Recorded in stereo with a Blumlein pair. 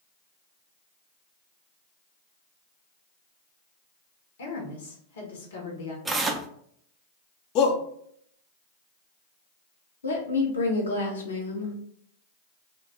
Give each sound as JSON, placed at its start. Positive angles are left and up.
{"t": 4.4, "sound": "a woman speaking", "azimuth_deg": 60, "distance_m": 1.5}
{"t": 6.0, "sound": "tearing paper", "azimuth_deg": -10, "distance_m": 0.6}
{"t": 7.5, "sound": "a shout", "azimuth_deg": 40, "distance_m": 0.8}
{"t": 10.0, "sound": "a woman speaking", "azimuth_deg": 70, "distance_m": 1.4}